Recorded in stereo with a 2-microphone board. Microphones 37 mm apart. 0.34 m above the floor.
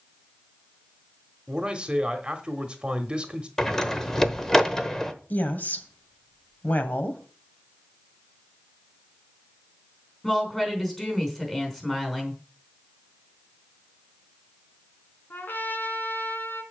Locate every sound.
1.5 s a man speaking: 30° right (ahead or behind), 1.2 m
3.6 s a door slam: 15° left (ahead or behind), 0.9 m
5.3 s a woman speaking: 55° left (ahead or behind), 1.8 m
10.2 s a woman speaking: 10° left (ahead or behind), 4 m
15.3 s a trumpet: 70° left (ahead or behind), 1.8 m